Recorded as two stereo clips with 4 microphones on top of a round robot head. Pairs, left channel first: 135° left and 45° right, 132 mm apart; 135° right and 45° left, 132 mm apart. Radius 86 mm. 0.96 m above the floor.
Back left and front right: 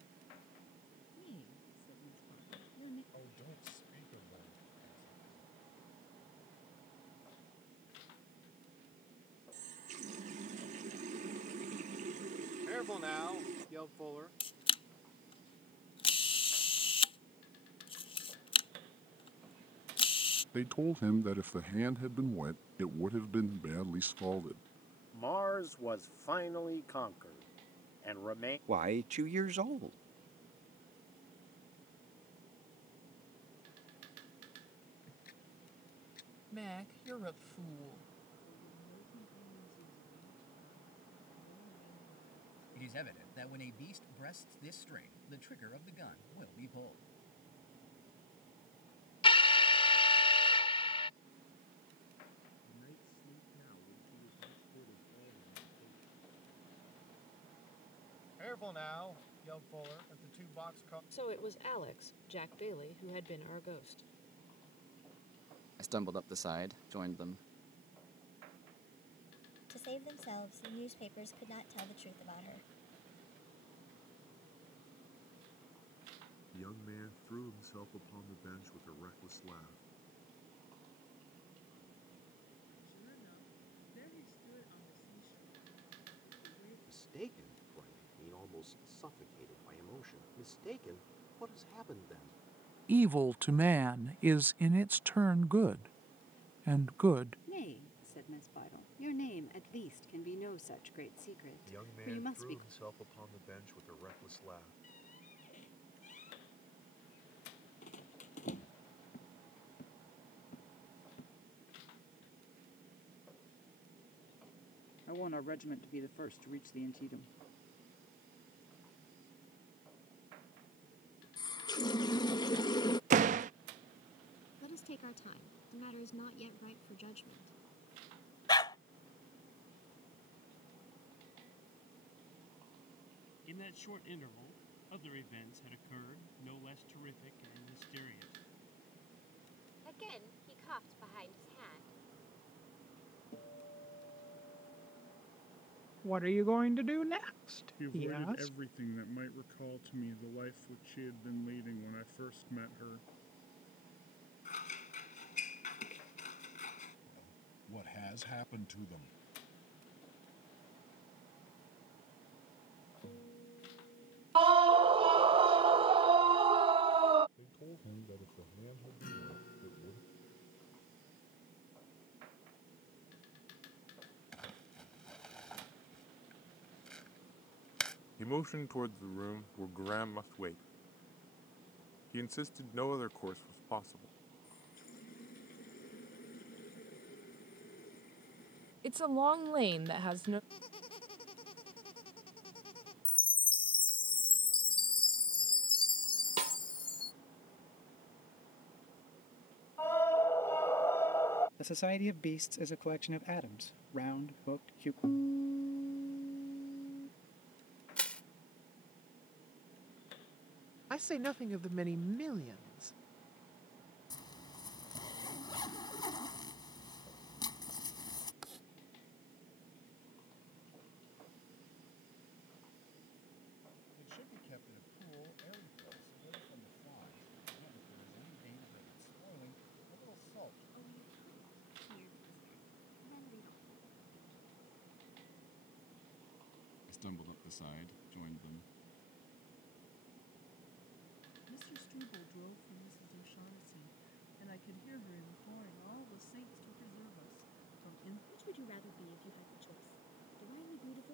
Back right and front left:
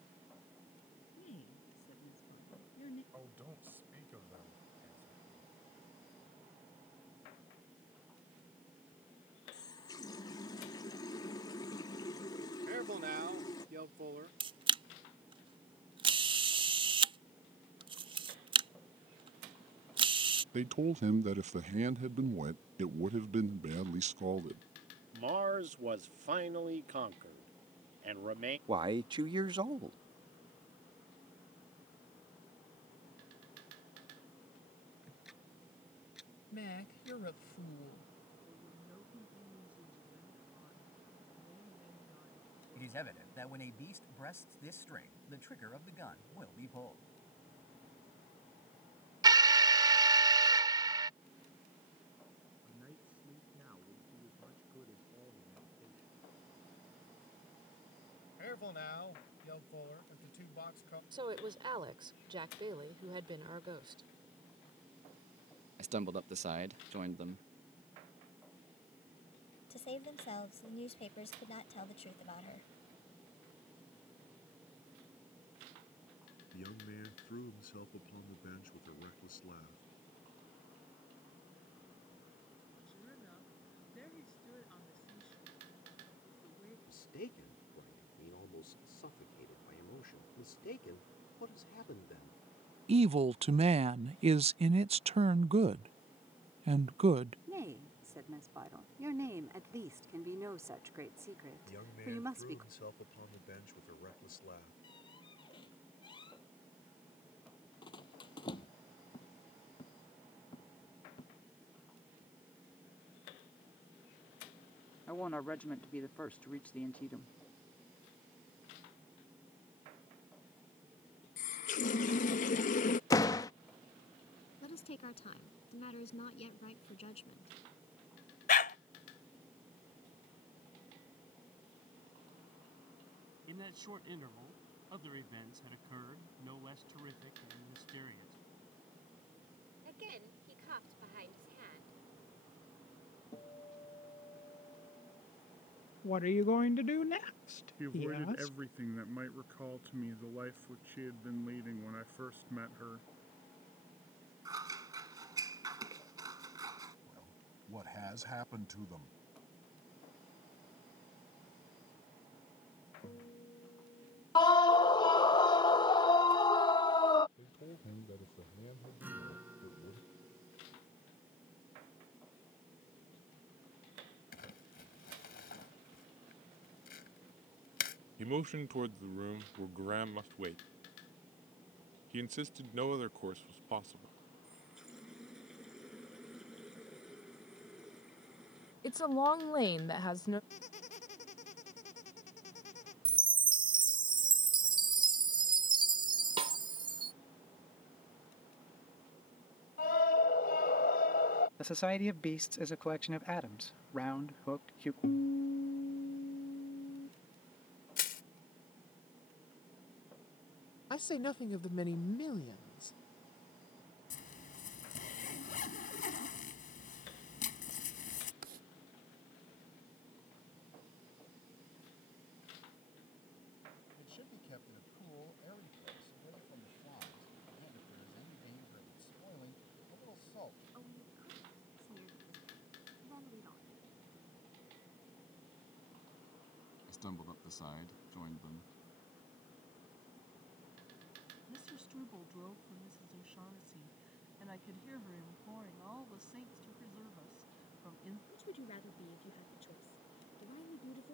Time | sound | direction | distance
1.2 | a woman speaking | 170° right | ?
3.1 | a man speaking | 120° left | ?
9.5 | a running tap | 75° right | ?
12.7 | a man speaking | 40° left | ?
14.4 | a camera shutter | 90° left | ?
20.5 | a man speaking | 30° left | ?
25.1 | a man speaking | 70° left | ?
28.7 | a man speaking | 10° right | ?
35.0 | ticking | 130° left | ?
36.5 | a woman speaking | 135° right | ?
38.4 | a woman speaking | 120° left | ?
42.8 | a man speaking | 150° left | ?
49.2 | an alarm | 95° left | ?
52.6 | a man speaking | 120° left | ?
58.4 | a man speaking | 140° right | ?
61.1 | a woman speaking | 100° left | ?
65.8 | a man speaking | 20° left | ?
69.7 | a woman speaking | straight behind | ?
76.5 | a man speaking | 155° right | ?
82.9 | a woman speaking | 140° left | ?
86.9 | a man speaking | 135° right | ?
92.9 | a woman speaking | 30° left | ?
97.5 | a woman speaking | 110° left | ?
101.7 | a man speaking | 140° right | ?
104.8 | a squeak | 165° left | ?
109.1 | footsteps | 165° left | ?
115.1 | a woman speaking | 145° left | ?
121.4 | a running tap | 165° right | ?
123.1 | a door slam | 70° right | ?
124.6 | a woman speaking | straight behind | ?
128.5 | a dog barking | 160° right | ?
133.5 | a man speaking | 100° left | ?
139.8 | a woman speaking | 55° left | ?
143.3 | a guitar | 160° left | ?
146.0 | a woman speaking | 140° right | ?
147.8 | a man speaking | 120° left | ?
154.4 | scissors | 105° left | ?
157.1 | a man speaking | 110° left | ?
163.0 | a guitar | 170° left | ?
164.3 | a scream | 85° right | ?
167.4 | a man speaking | straight behind | ?
169.0 | a guitar | 120° left | ?
174.3 | crumpling | 135° right | ?
178.2 | a man speaking | 70° left | ?
184.4 | a running tap | 130° left | ?
188.8 | a woman speaking | 85° right | ?
190.5 | a squeak | 175° right | ?
193.1 | a chime | 90° left | ?
196.4 | a snare drum | 5° right | ?
199.8 | a scream | 150° right | ?
201.6 | a man speaking | 140° left | ?
205.0 | a guitar | 160° right | ?
208.0 | crushing | 140° right | ?
210.9 | a woman speaking | 120° right | ?
214.1 | a zipper | 160° right | ?
218.4 | writing | 45° left | ?
224.0 | a man speaking | 170° left | ?
230.7 | a woman speaking | 110° left | ?
236.9 | a man speaking | 160° left | ?
241.5 | a woman speaking | 125° left | ?
248.3 | a woman speaking | straight behind | ?